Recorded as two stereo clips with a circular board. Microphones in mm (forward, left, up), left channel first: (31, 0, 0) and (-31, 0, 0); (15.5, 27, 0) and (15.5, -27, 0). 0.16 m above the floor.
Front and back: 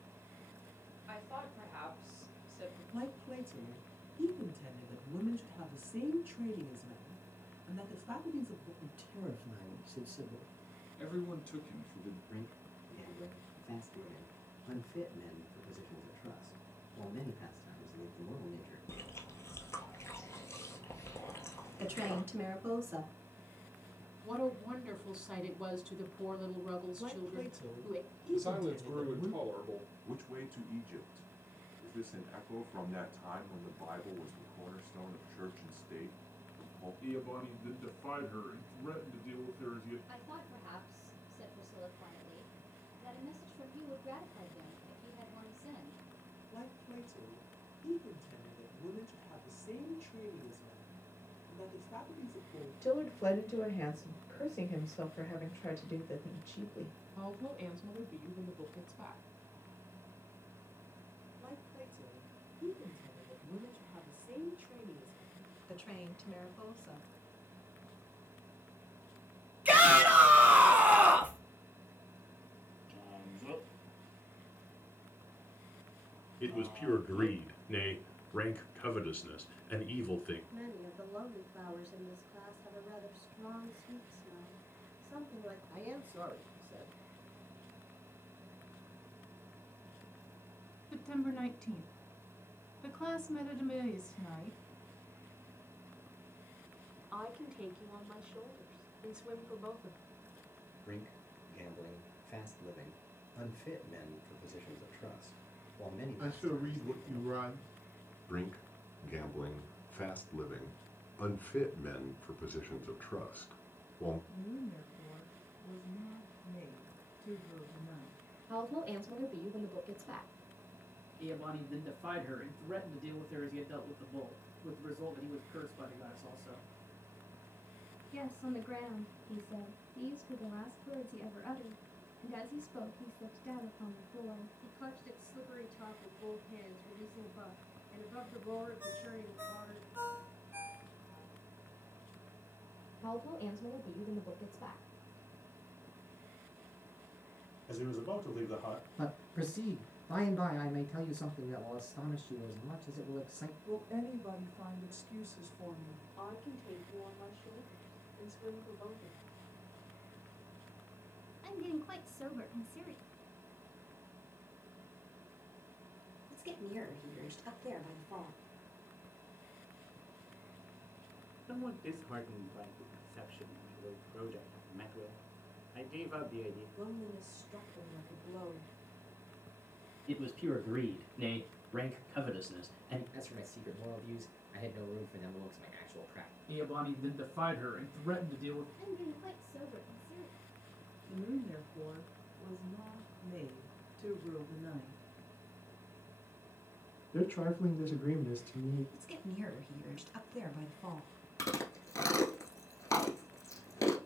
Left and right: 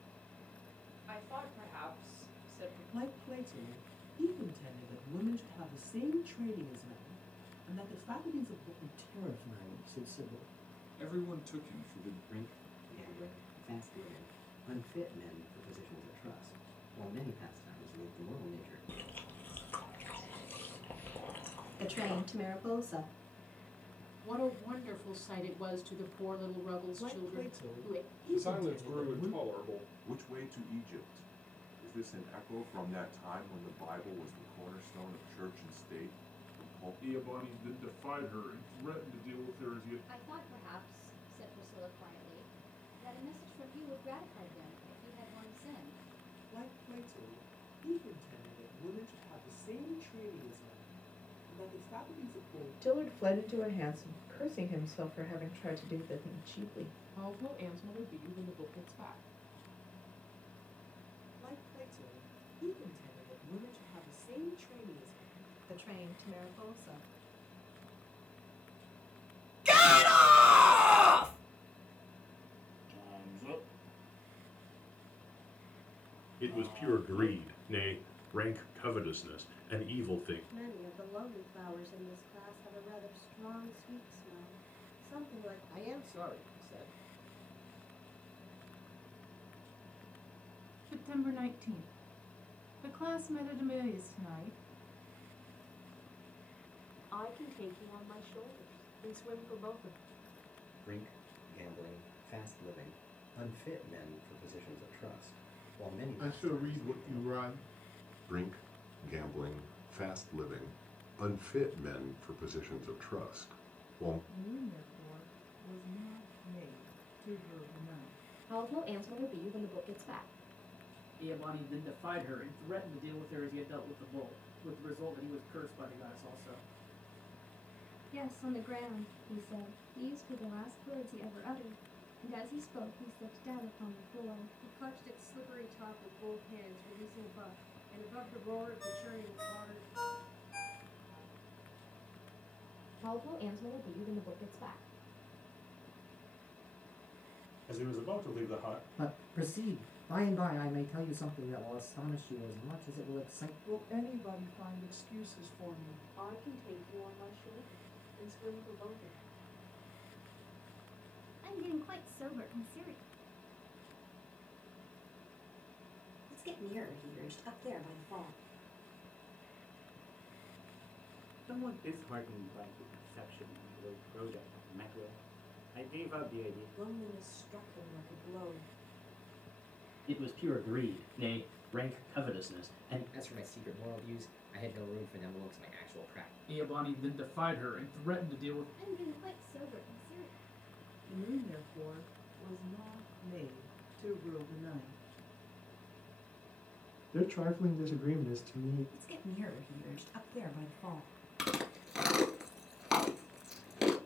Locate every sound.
1.1 s a woman speaking: 135° right, 3.5 m
2.9 s a woman speaking: 145° right, 1.8 m
8.8 s a man speaking: 130° right, 2 m
11.0 s a man speaking: 30° left, 1.5 m
12.3 s a man speaking: 30° left, 2.5 m
18.9 s chewing: 35° left, 0.9 m
21.8 s a woman speaking: 145° right, 2.5 m
24.2 s a woman speaking: 125° left, 1.0 m
27.0 s a woman speaking: 115° left, 1.5 m
28.3 s a man speaking: 155° right, 2.5 m
30.1 s a man speaking: 135° right, 2 m
37.0 s a man speaking: 10° right, 1.4 m
40.1 s a woman speaking: 160° right, 3 m
46.5 s a woman speaking: 35° left, 2.5 m
52.8 s a woman speaking: 30° left, 3 m
57.1 s a woman speaking: 120° right, 1.6 m
61.4 s a woman speaking: 160° left, 1.2 m
65.7 s a woman speaking: 65° right, 1.4 m
69.7 s a shout: 150° right, 1.4 m
72.9 s a man speaking: 130° right, 1.2 m
76.4 s a man speaking: 50° left, 1.4 m
80.5 s a woman speaking: 135° right, 2.0 m
85.7 s a man speaking: 150° right, 1.4 m
90.9 s a woman speaking: 70° right, 1.1 m
97.1 s a woman speaking: 120° left, 1.1 m
100.8 s a man speaking: 45° left, 2.5 m
106.2 s a man speaking: 135° right, 2 m
108.3 s a man speaking: 40° right, 1.4 m
114.3 s a woman speaking: 50° left, 2.5 m
118.5 s a woman speaking: 135° right, 2.5 m
121.2 s a man speaking: 125° right, 1.7 m
128.1 s a woman speaking: 25° left, 1.1 m
134.6 s a woman speaking: 40° right, 1.5 m
138.8 s a ringtone: 175° left, 1.0 m
143.0 s a woman speaking: 40° left, 2.0 m
147.7 s a man speaking: 20° left, 3 m
149.0 s a man speaking: 60° left, 2.5 m
153.7 s a woman speaking: 150° right, 1.8 m
156.2 s a woman speaking: 20° left, 2.5 m
161.4 s a woman speaking: 85° right, 1.1 m
166.3 s a woman speaking: 130° right, 3.5 m
171.5 s a man speaking: 100° right, 1.6 m
176.8 s a woman speaking: 130° right, 2.5 m
180.1 s a man speaking: 135° right, 1.7 m
183.1 s a man speaking: 170° right, 2.5 m
186.5 s a man speaking: 175° right, 2 m
188.8 s a woman speaking: 20° left, 2.5 m
191.1 s a woman speaking: 135° right, 2.5 m
197.1 s a man speaking: 35° left, 1.6 m
198.9 s a woman speaking: 105° left, 1.4 m
201.4 s chewing: 10° right, 1.1 m